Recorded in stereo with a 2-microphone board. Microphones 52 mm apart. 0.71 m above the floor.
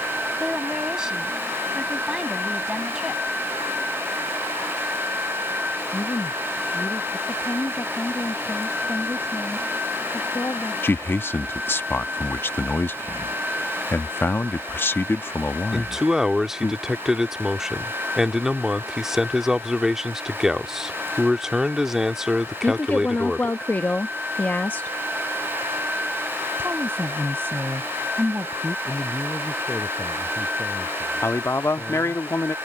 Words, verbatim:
Caleb, where is she? Where could we find her? We had done the trip. Maybe, maybe if the ponies are hungry and things, then we can absorb them. She hastened to the spot from which the noise came, and found it proceeded from a lion. In two hours he detected its motion, and in a month he sent his observations to Gauss, who returned as answer the calculated order. Well, Creedle, he asked. Tell me something, sir. I'm more proof in the mirror of the photo. Alibaba married a woman at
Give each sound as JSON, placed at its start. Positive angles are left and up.
{"t": 0.4, "sound": "a woman speaking", "side_deg": -15}
{"t": 5.9, "sound": "a woman speaking", "side_deg": 80}
{"t": 7.3, "sound": "a woman speaking", "side_deg": 60}
{"t": 10.8, "sound": "a man speaking", "side_deg": 45}
{"t": 15.7, "sound": "a man speaking", "side_deg": -10}
{"t": 22.6, "sound": "a woman speaking", "side_deg": 35}
{"t": 26.6, "sound": "a woman speaking", "side_deg": -45}
{"t": 28.9, "sound": "a man speaking", "side_deg": 30}
{"t": 31.2, "sound": "a man speaking", "side_deg": 65}